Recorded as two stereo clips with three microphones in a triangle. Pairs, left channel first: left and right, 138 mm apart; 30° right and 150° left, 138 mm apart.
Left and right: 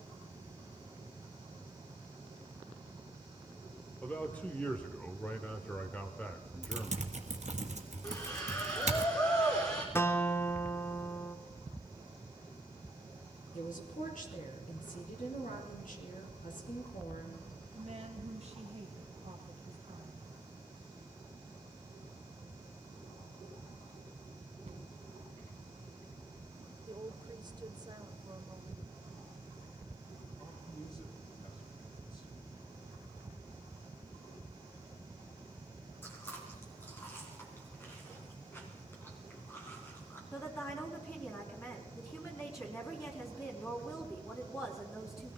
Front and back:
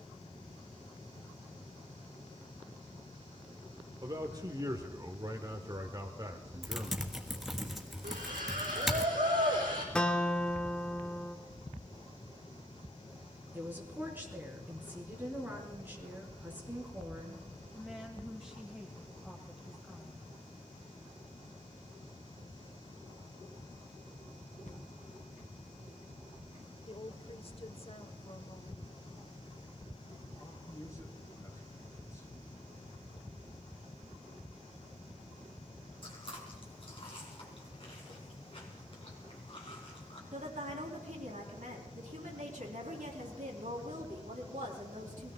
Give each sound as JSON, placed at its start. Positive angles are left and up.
{"t": 4.0, "sound": "a man speaking", "azimuth_deg": 155, "distance_m": 1.1}
{"t": 6.6, "sound": "typing on a keyboard", "azimuth_deg": -120, "distance_m": 1.7}
{"t": 8.0, "sound": "a splash", "azimuth_deg": 155, "distance_m": 4.5}
{"t": 9.9, "sound": "a guitar", "azimuth_deg": 45, "distance_m": 0.9}
{"t": 13.5, "sound": "a woman speaking", "azimuth_deg": 75, "distance_m": 4.0}
{"t": 17.7, "sound": "a woman speaking", "azimuth_deg": -115, "distance_m": 1.6}
{"t": 24.6, "sound": "a cupboard door", "azimuth_deg": -55, "distance_m": 2.5}
{"t": 26.9, "sound": "a woman speaking", "azimuth_deg": -45, "distance_m": 1.0}
{"t": 30.4, "sound": "a man speaking", "azimuth_deg": 35, "distance_m": 6.5}
{"t": 36.0, "sound": "chewing", "azimuth_deg": 15, "distance_m": 3.0}
{"t": 40.3, "sound": "a woman speaking", "azimuth_deg": 155, "distance_m": 3.5}